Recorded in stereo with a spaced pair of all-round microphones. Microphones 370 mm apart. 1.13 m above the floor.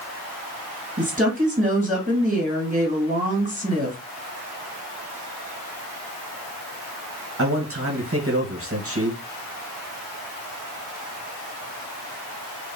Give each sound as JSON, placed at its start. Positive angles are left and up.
{"t": 1.0, "sound": "a woman speaking", "side_deg": -20, "distance_m": 1.8}
{"t": 7.4, "sound": "a man speaking", "side_deg": -35, "distance_m": 1.4}